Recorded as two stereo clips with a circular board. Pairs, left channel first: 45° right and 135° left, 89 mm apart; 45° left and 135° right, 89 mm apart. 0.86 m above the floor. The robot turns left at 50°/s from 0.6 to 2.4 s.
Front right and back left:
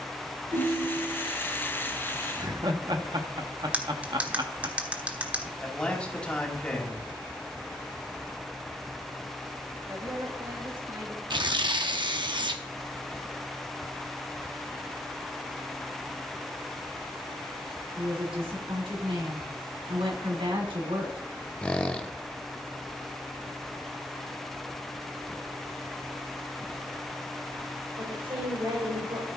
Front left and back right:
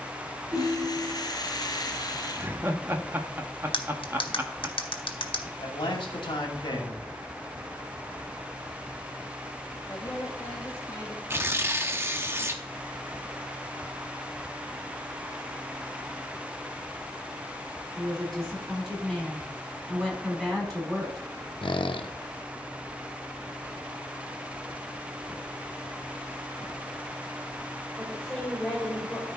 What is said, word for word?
At last the time came. He was a disappointed man and went from bad to worse. I could see you read in the book.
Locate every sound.
0.5 s a ringtone: 100° right, 5.5 m; by 1.2 s 135° right, 5.5 m
2.4 s laughter: 165° left, 1.3 m
3.7 s cutlery clinking: 60° left, 1.1 m
5.6 s a man speaking: 30° left, 2 m
9.9 s a woman speaking: 95° left, 1.2 m
11.3 s tearing paper: 165° left, 0.8 m
17.9 s a woman speaking: 135° left, 5.5 m
21.6 s a squeak: 30° left, 0.7 m
28.0 s a woman speaking: 125° left, 4 m